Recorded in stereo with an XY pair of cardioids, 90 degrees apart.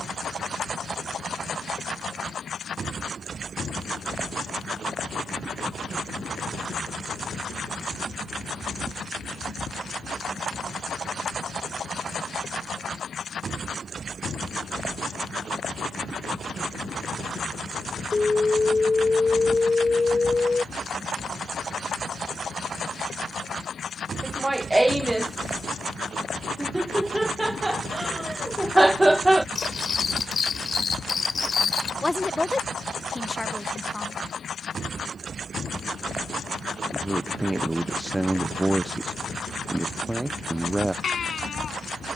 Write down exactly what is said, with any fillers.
It's my anus. Wasn't it Bulbous? Came sharply from Tom. I heard faintly the sound of voices in the plank and rap.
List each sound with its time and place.
18.1 s an alarm: 20° left
24.2 s laughter: 15° right
29.6 s cutlery clinking: 40° left
32.0 s a woman speaking: 15° left
36.9 s a man speaking: 15° right
41.0 s a baby crying: 50° left